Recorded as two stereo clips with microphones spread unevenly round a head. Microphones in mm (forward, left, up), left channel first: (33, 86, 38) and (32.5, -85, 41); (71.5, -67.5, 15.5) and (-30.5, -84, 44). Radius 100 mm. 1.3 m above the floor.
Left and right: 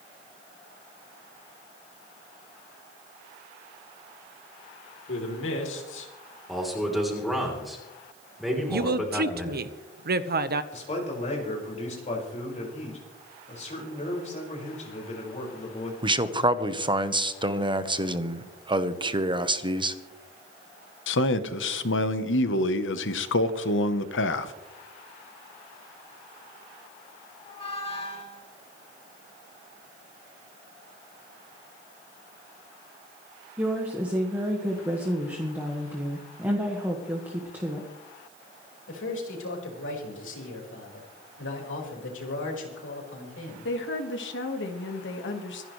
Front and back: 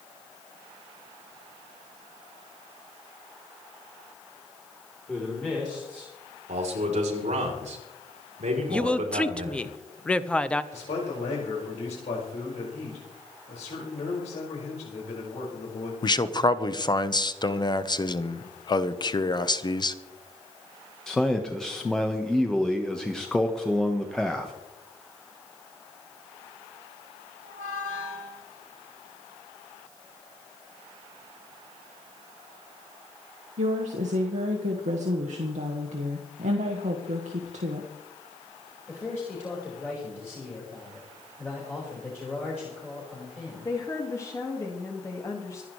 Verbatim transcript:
Through the mists. Also a dozen bronze. Maybe more, you will but treat me, replied I. Despite the languor produced by food and heat, a certain nervous apprehension had been at work in the boy. We shall probably find stone axes and other curiosities. Scientist smiling evilly as he skulks along the path. Yours is a very good resolution, Dolly dear, and I hope you'll keep to it. At first he talked of writing to see your father, and I offered that Gerard should call upon him. They heard the shouting and they understood.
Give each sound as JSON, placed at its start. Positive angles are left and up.
{"t": 5.1, "sound": "a man speaking", "azimuth_deg": 95, "distance_m": 3.5}
{"t": 6.5, "sound": "a man speaking", "azimuth_deg": 180, "distance_m": 3.5}
{"t": 8.7, "sound": "a woman speaking", "azimuth_deg": -65, "distance_m": 1.0}
{"t": 10.7, "sound": "a man speaking", "azimuth_deg": 40, "distance_m": 5.5}
{"t": 16.0, "sound": "a man speaking", "azimuth_deg": -30, "distance_m": 1.1}
{"t": 21.1, "sound": "a man speaking", "azimuth_deg": 95, "distance_m": 1.0}
{"t": 27.4, "sound": "a squeak", "azimuth_deg": 35, "distance_m": 3.5}
{"t": 33.6, "sound": "a woman speaking", "azimuth_deg": -170, "distance_m": 1.5}
{"t": 38.9, "sound": "a man speaking", "azimuth_deg": 90, "distance_m": 5.0}
{"t": 43.6, "sound": "a woman speaking", "azimuth_deg": 80, "distance_m": 1.6}